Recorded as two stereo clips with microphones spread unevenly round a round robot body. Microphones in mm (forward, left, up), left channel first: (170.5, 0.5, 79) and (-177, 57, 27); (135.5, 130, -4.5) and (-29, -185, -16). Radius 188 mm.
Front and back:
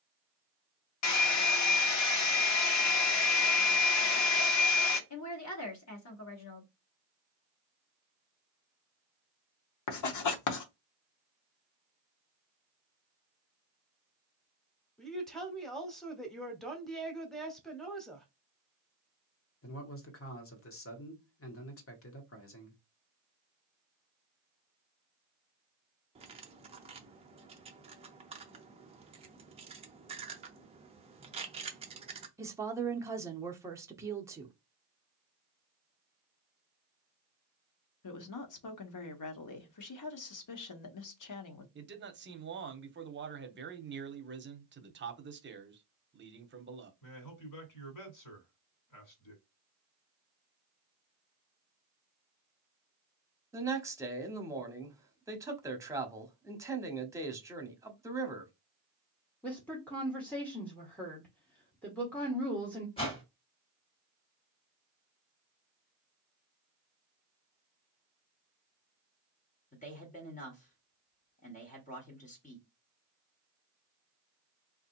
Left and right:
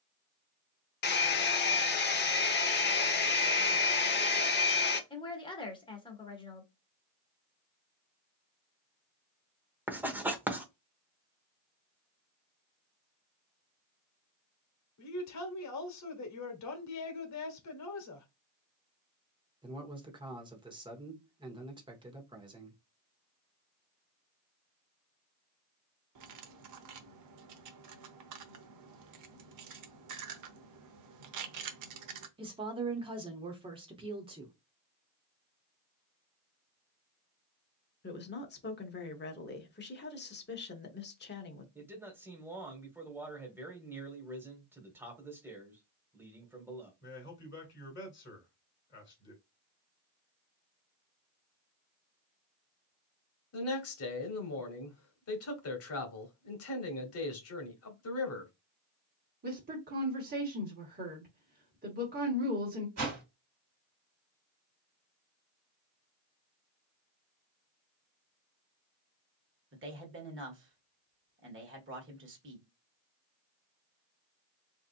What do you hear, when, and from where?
1.0 s a hair dryer: 15° left, 0.9 m
5.1 s a woman speaking: 10° right, 1.5 m
9.9 s writing: 35° right, 0.8 m
15.0 s a woman speaking: 90° left, 1.2 m
19.6 s a man speaking: 50° right, 1.1 m
26.1 s cutlery clinking: 130° right, 0.7 m
32.4 s a woman speaking: 155° right, 0.7 m
38.0 s a woman speaking: 10° left, 1.0 m
41.8 s a man speaking: 165° left, 0.9 m
47.0 s a man speaking: 10° left, 1.9 m
53.5 s a man speaking: 100° left, 1.1 m
59.4 s a woman speaking: 110° right, 1.4 m
63.0 s a whoosh: 90° right, 1.9 m
69.7 s a man speaking: 80° right, 1.4 m